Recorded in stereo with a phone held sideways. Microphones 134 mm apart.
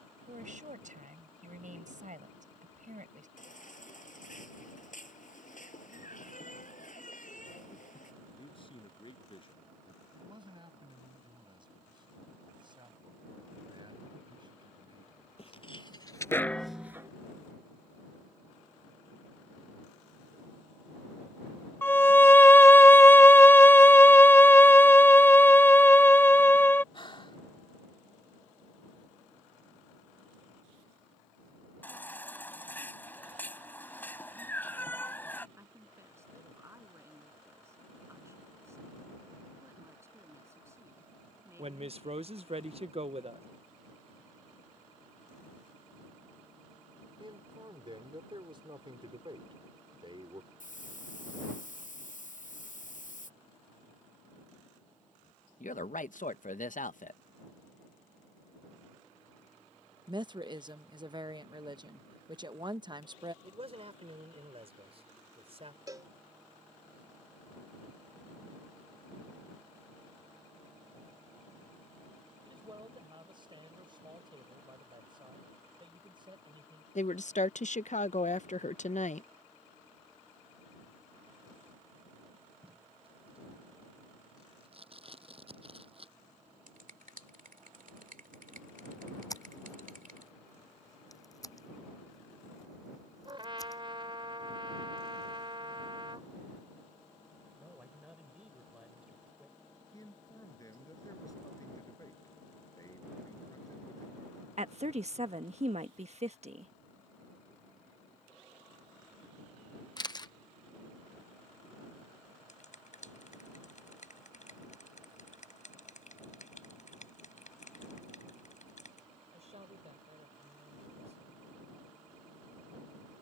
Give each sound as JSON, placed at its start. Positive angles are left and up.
{"t": 0.3, "sound": "a woman speaking", "side_deg": -70}
{"t": 3.4, "sound": "a baby crying", "side_deg": 70}
{"t": 8.4, "sound": "a man speaking", "side_deg": 40}
{"t": 10.1, "sound": "a man speaking", "side_deg": -35}
{"t": 15.4, "sound": "footsteps", "side_deg": 45}
{"t": 21.8, "sound": "a violin", "side_deg": 15}
{"t": 26.9, "sound": "breathing", "side_deg": 40}
{"t": 31.8, "sound": "a baby crying", "side_deg": 15}
{"t": 35.6, "sound": "a woman speaking", "side_deg": -20}
{"t": 41.6, "sound": "a woman speaking", "side_deg": -50}
{"t": 47.2, "sound": "a man speaking", "side_deg": -40}
{"t": 50.6, "sound": "a hiss", "side_deg": 70}
{"t": 55.6, "sound": "a man speaking", "side_deg": 75}
{"t": 60.1, "sound": "a woman speaking", "side_deg": -35}
{"t": 63.4, "sound": "a man speaking", "side_deg": -50}
{"t": 65.9, "sound": "a cowbell", "side_deg": -25}
{"t": 72.5, "sound": "a man speaking", "side_deg": -35}
{"t": 77.0, "sound": "a woman speaking", "side_deg": 65}
{"t": 82.6, "sound": "tape being pulled", "side_deg": -45}
{"t": 86.7, "sound": "a finger snap", "side_deg": -85}
{"t": 89.3, "sound": "scissors", "side_deg": 25}
{"t": 93.2, "sound": "a trumpet", "side_deg": -35}
{"t": 97.6, "sound": "a man speaking", "side_deg": -5}
{"t": 99.9, "sound": "a man speaking", "side_deg": 25}
{"t": 104.6, "sound": "a woman speaking", "side_deg": -55}
{"t": 110.0, "sound": "a camera shutter", "side_deg": 30}
{"t": 112.5, "sound": "a finger snap", "side_deg": 65}
{"t": 119.3, "sound": "a woman speaking", "side_deg": -55}